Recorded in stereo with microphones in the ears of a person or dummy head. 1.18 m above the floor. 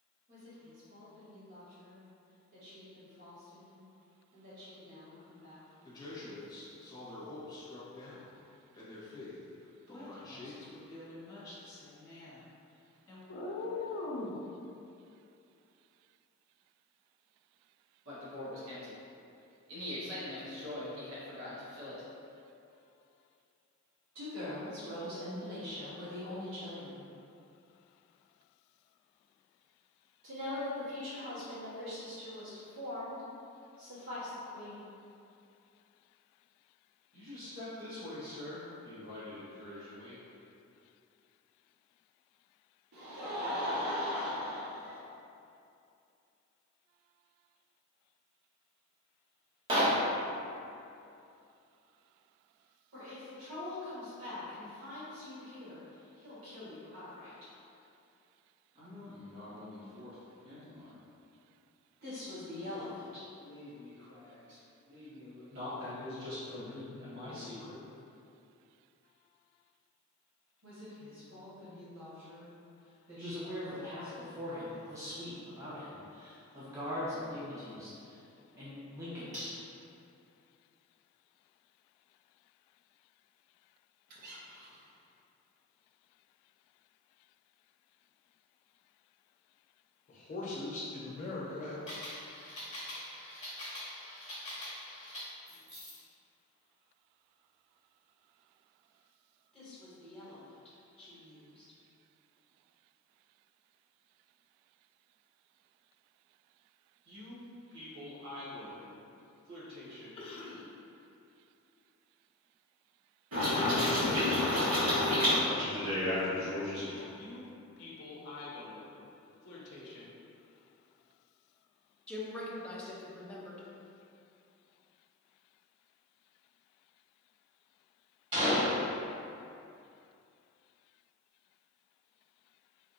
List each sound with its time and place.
0.3 s a woman speaking: 45° right (ahead or behind), 1.9 m
5.8 s a man speaking: 20° left (ahead or behind), 1.1 m
9.9 s a woman speaking: 20° left (ahead or behind), 1.5 m
13.3 s a cat meowing: 60° left (ahead or behind), 0.6 m
18.1 s a man speaking: 70° right (ahead or behind), 1.1 m
24.1 s a woman speaking: 75° right (ahead or behind), 1.2 m
30.2 s a woman speaking: 75° right (ahead or behind), 1.8 m
37.1 s a man speaking: 70° right (ahead or behind), 1.2 m
42.9 s laughter: 50° right (ahead or behind), 0.5 m
49.7 s a pop: 25° right (ahead or behind), 0.5 m
52.9 s a woman speaking: 65° right (ahead or behind), 1.3 m
58.8 s a man speaking: 30° right (ahead or behind), 1.2 m
62.0 s a woman speaking: 55° right (ahead or behind), 0.9 m
63.4 s a man speaking: 60° right (ahead or behind), 1.1 m
65.5 s a man speaking: 75° right (ahead or behind), 1.6 m
70.6 s a woman speaking: 75° right (ahead or behind), 1.5 m
73.2 s a man speaking: 20° right (ahead or behind), 0.6 m
79.3 s cutlery clinking: 45° right (ahead or behind), 1.1 m
84.1 s a squeak: 55° right (ahead or behind), 0.7 m
90.1 s a man speaking: 40° left (ahead or behind), 0.6 m
91.9 s a camera shutter: 35° left (ahead or behind), 0.7 m
95.5 s keys jangling: 25° right (ahead or behind), 0.7 m
99.5 s a woman speaking: 5° left (ahead or behind), 1.6 m
107.0 s a man speaking: 65° right (ahead or behind), 0.9 m
110.2 s a cough: 25° left (ahead or behind), 0.6 m
113.3 s boiling: 80° right, 1.9 m
115.5 s a man speaking: 85° right, 1.4 m
117.1 s a man speaking: 60° left (ahead or behind), 0.6 m
122.1 s a woman speaking: 10° left (ahead or behind), 0.7 m
128.3 s a gunshot: 30° right (ahead or behind), 1.9 m